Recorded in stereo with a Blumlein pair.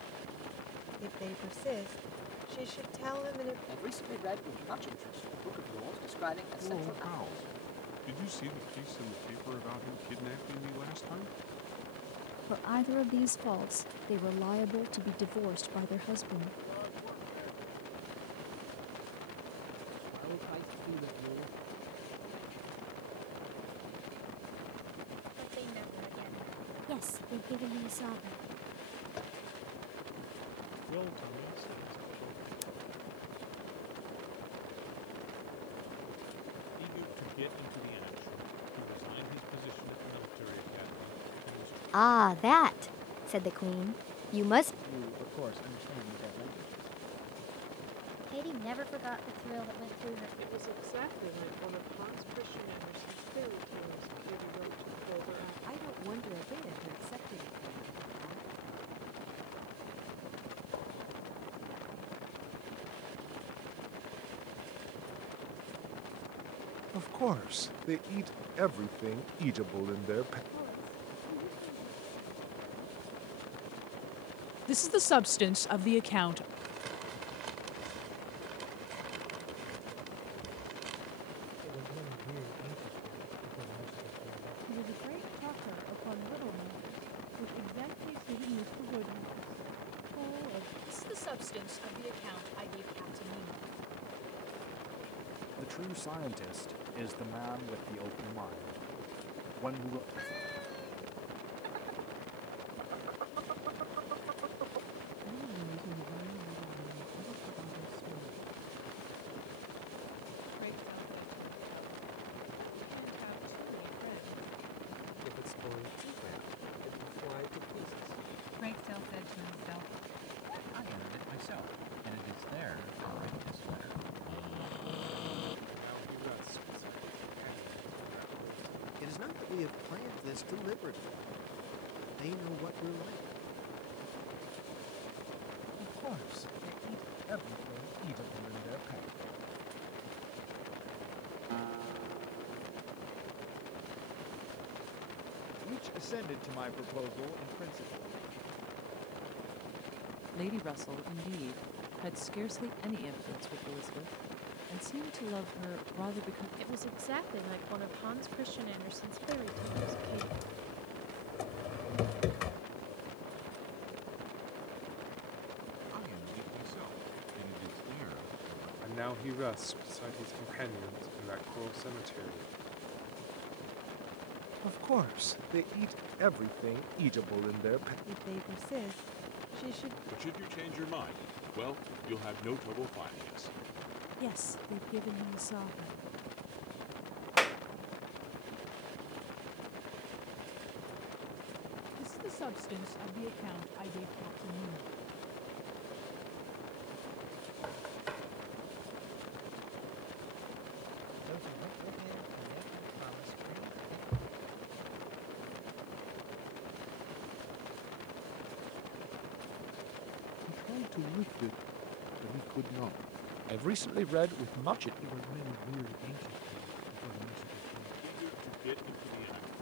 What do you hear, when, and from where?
1.0 s a woman speaking: 10° left
3.7 s a man speaking: 15° left
6.6 s a man speaking: 40° left
12.5 s a woman speaking: 55° left
16.6 s a man speaking: 65° left
20.1 s a man speaking: 65° right
25.4 s a woman speaking: 55° right
26.9 s a woman speaking: 40° right
29.2 s tapping: 30° left
30.9 s a man speaking: 60° left
32.6 s scissors: 5° left
36.8 s a man speaking: 60° left
41.9 s a woman speaking: 20° left
44.9 s a man speaking: 35° left
48.3 s a woman speaking: 5° right
50.4 s a woman speaking: 60° right
55.7 s a woman speaking: 30° right
60.5 s a gunshot: 60° left
66.9 s a man speaking: 30° right
70.5 s a woman speaking: 65° left
74.7 s a woman speaking: 40° left
76.6 s crumpling: 30° right
81.6 s a man speaking: 20° right
84.7 s a woman speaking: 50° right
90.8 s a woman speaking: 10° right
95.6 s a man speaking: straight ahead
100.1 s a cat meowing: 5° left
101.6 s laughter: 60° right
105.2 s a woman speaking: 20° right
110.6 s a woman speaking: 70° left
115.2 s a man speaking: 50° left
118.6 s a woman speaking: 30° left
120.7 s a man speaking: 50° right
123.0 s a cupboard door: 35° left
125.7 s a man speaking: 65° right
129.0 s a man speaking: 45° left
135.8 s a man speaking: 25° left
141.5 s a guitar: 55° right
145.6 s a man speaking: 30° left
150.3 s a woman speaking: 10° left
156.6 s a woman speaking: 50° right
159.3 s a drawer: 35° left
165.9 s a man speaking: 45° right
168.8 s a man speaking: straight ahead
174.6 s a man speaking: 60° right
178.1 s a woman speaking: 5° left
180.1 s a man speaking: 25° left
184.2 s a woman speaking: 50° left
187.4 s a clap: straight ahead
192.0 s a woman speaking: 15° left
197.6 s knocking: 10° right
201.3 s a man speaking: 55° right
204.1 s a thud: 10° right
210.5 s a man speaking: 45° left
213.5 s a man speaking: 40° right
215.0 s a man speaking: 20° left
218.0 s a man speaking: 55° left